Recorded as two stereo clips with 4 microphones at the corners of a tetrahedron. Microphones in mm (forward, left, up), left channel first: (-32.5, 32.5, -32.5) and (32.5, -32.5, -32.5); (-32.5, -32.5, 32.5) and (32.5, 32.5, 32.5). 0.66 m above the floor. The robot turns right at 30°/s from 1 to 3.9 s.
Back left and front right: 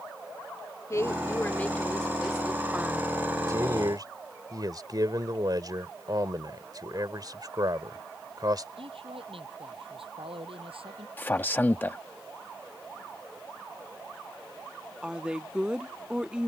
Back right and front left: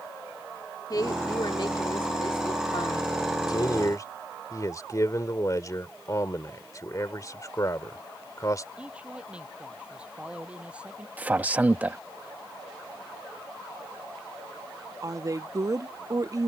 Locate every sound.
0.9 s a woman speaking: 175° right; by 3.2 s 110° right
3.4 s a man speaking: 100° right; by 8.7 s 85° right
8.8 s a man speaking: 35° right
11.2 s a man speaking: 95° left
15.0 s a woman speaking: 25° left